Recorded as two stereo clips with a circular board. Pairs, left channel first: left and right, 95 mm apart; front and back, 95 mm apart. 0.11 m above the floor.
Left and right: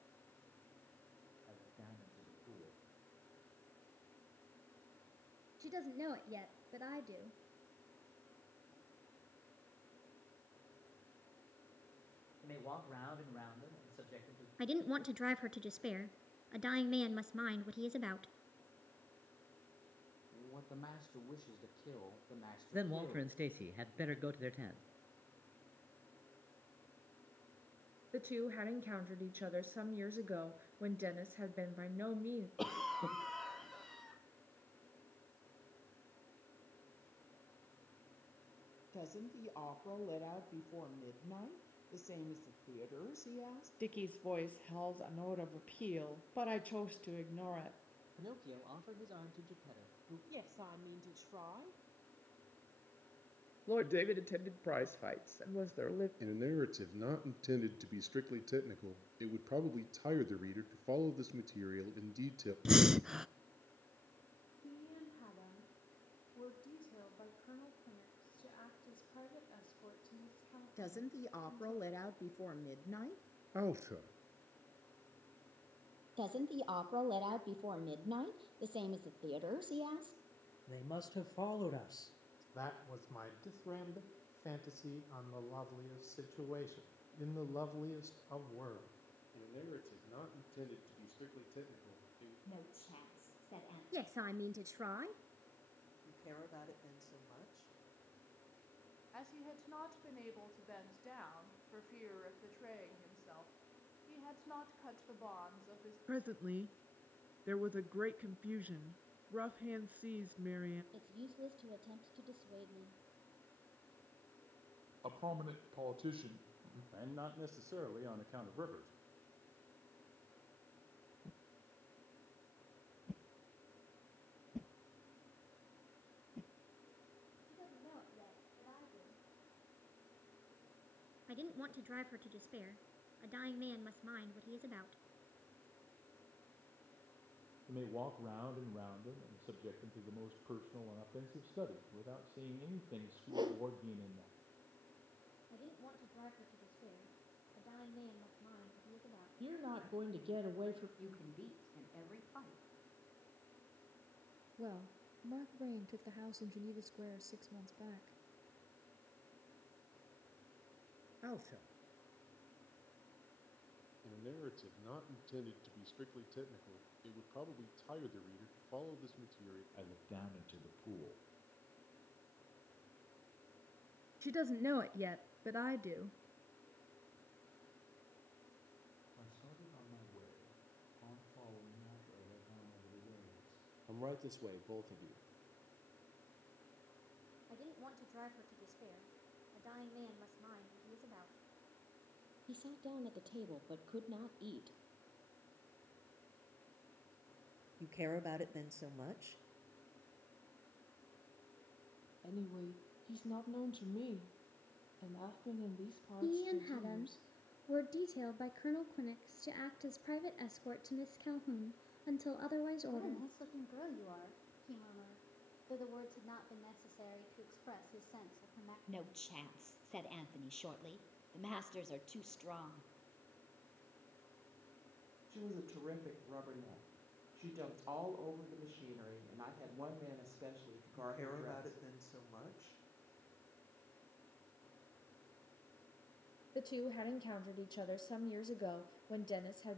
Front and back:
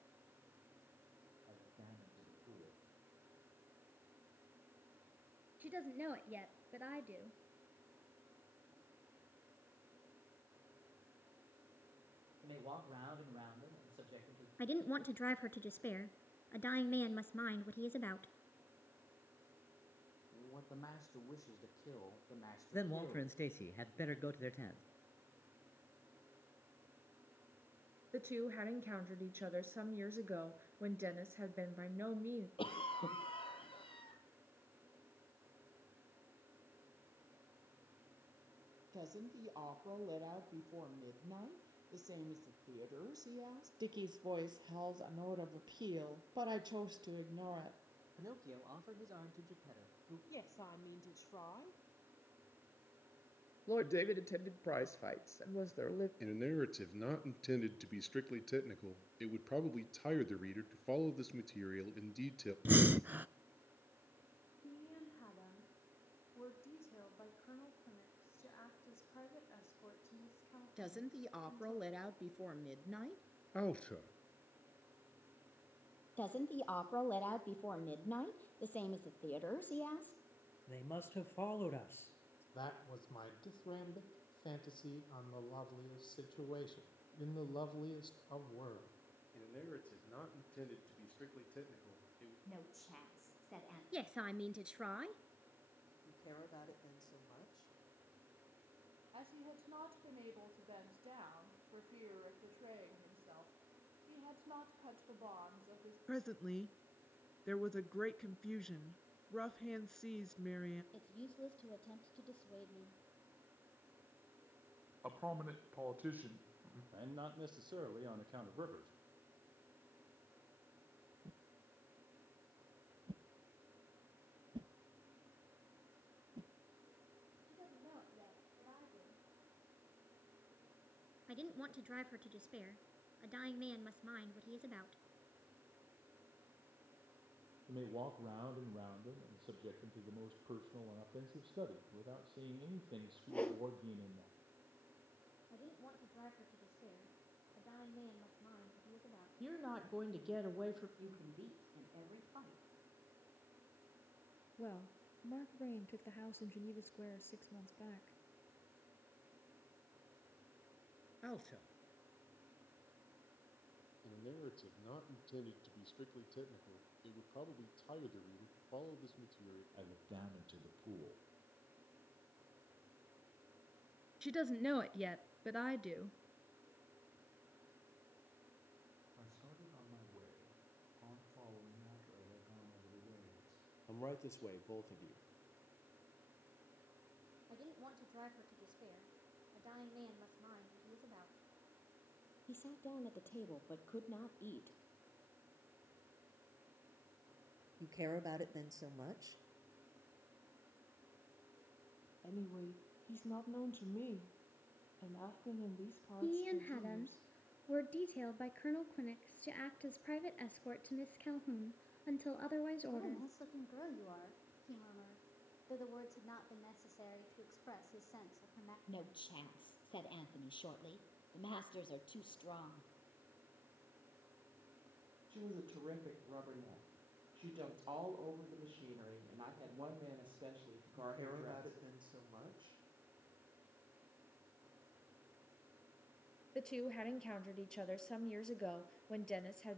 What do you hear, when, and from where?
1.4 s a man speaking: 175° right, 5.5 m
5.6 s a woman speaking: 120° right, 2.0 m
12.4 s a man speaking: 155° left, 9.5 m
14.6 s a woman speaking: 20° right, 1.3 m
20.3 s a man speaking: 50° left, 3.5 m
22.7 s a man speaking: 40° right, 1.4 m
28.1 s a woman speaking: 135° right, 2.0 m
32.6 s a cough: straight ahead, 4 m
38.9 s a woman speaking: 140° left, 3 m
43.8 s a woman speaking: 160° left, 3 m
48.2 s a man speaking: 130° right, 3.5 m
50.3 s a woman speaking: 45° right, 2.5 m
53.7 s a woman speaking: 35° left, 1.5 m
56.2 s a man speaking: 85° right, 1.9 m
62.6 s breathing: 160° right, 0.5 m
64.6 s a woman speaking: 65° left, 7 m
70.8 s a woman speaking: 105° left, 1.5 m
73.5 s a man speaking: 70° right, 1.4 m
76.2 s a woman speaking: 70° right, 3 m
80.7 s a man speaking: 60° left, 2.5 m
82.5 s a man speaking: 30° left, 5 m
89.3 s a man speaking: 75° left, 5.5 m
92.5 s a woman speaking: 90° left, 7 m
93.9 s a woman speaking: 110° right, 1.3 m
96.0 s a woman speaking: 40° left, 4.5 m
99.1 s a woman speaking: 170° left, 5.5 m
106.1 s a woman speaking: 75° right, 1.1 m
110.9 s a woman speaking: 75° right, 3.5 m
115.0 s a man speaking: 110° right, 4.5 m
116.9 s a man speaking: 145° right, 4.5 m
121.2 s a whoosh: straight behind, 0.7 m
127.5 s a woman speaking: 135° left, 7.5 m
131.3 s a woman speaking: 120° right, 1.6 m
137.7 s a man speaking: 160° right, 3 m
143.3 s a whoosh: 70° right, 2.5 m
145.5 s a woman speaking: 65° left, 4.5 m
149.4 s a woman speaking: 95° right, 4 m
151.0 s a woman speaking: 170° left, 7.5 m
154.6 s a woman speaking: 55° right, 1.7 m
161.2 s a man speaking: 80° right, 1.8 m
164.0 s a man speaking: 10° left, 3 m
169.7 s a man speaking: 160° left, 4 m
174.2 s a woman speaking: 100° right, 1.2 m
179.2 s a man speaking: 120° left, 6.5 m
183.9 s a man speaking: 50° right, 2.5 m
187.5 s a woman speaking: 145° right, 5 m
192.5 s a woman speaking: 65° right, 3.5 m
197.8 s a woman speaking: 140° right, 2.0 m
202.2 s a woman speaking: 65° left, 3.5 m
206.2 s a woman speaking: 70° left, 1.6 m
212.9 s a woman speaking: 55° left, 5 m
218.9 s a woman speaking: 5° left, 3 m
225.3 s a woman speaking: 150° right, 9.5 m
230.9 s a woman speaking: 150° left, 8 m
236.6 s a woman speaking: 80° left, 2.5 m